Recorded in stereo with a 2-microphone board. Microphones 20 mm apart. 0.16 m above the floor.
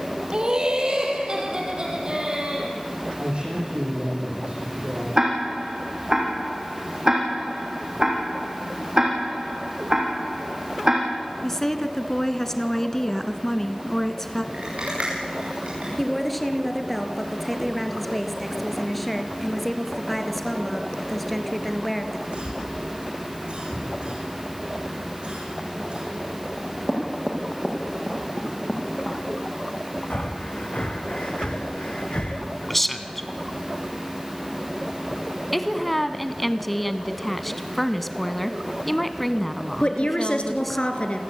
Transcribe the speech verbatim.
We say that the boy has no idea of money or its value. He wore the chamois leather belt buckled tightly around his waist next to his inner shirt and was able to defy the swell mob if those gentry had been aware of them. Ascend. If you have an empty and detached furnace boiler, you might bring that along. With irresistible confidence.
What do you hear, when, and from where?
0.3 s laughter: 35° right (ahead or behind), 3.5 m; by 2.7 s 40° right (ahead or behind), 5.5 m
3.2 s a man speaking: 60° right (ahead or behind), 8.5 m
5.2 s ticking: 35° right (ahead or behind), 5.5 m
11.4 s a woman speaking: 20° left (ahead or behind), 1.5 m
14.5 s a rattle: 80° right, 9 m
16.0 s a woman speaking: centre (ahead or behind), 2.5 m
22.3 s a cough: 55° right (ahead or behind), 7 m
26.6 s knocking: 5° left (ahead or behind), 6.5 m
30.1 s breathing: 75° left (ahead or behind), 2 m
32.7 s a man speaking: 10° left (ahead or behind), 1.1 m
35.5 s a woman speaking: 10° left (ahead or behind), 1.0 m
39.8 s a woman speaking: 55° left (ahead or behind), 2 m